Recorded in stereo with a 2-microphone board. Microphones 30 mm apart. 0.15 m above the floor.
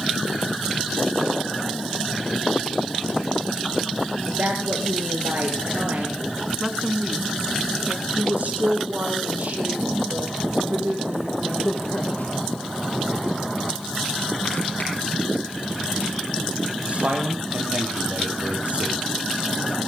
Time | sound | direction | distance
4.3 | a woman speaking | 60° right (ahead or behind) | 2.5 m
6.6 | a woman speaking | 20° right (ahead or behind) | 1.1 m
8.2 | a woman speaking | 65° right (ahead or behind) | 5 m
11.4 | a crack | 70° left (ahead or behind) | 5.5 m
16.9 | a man speaking | 50° right (ahead or behind) | 4.5 m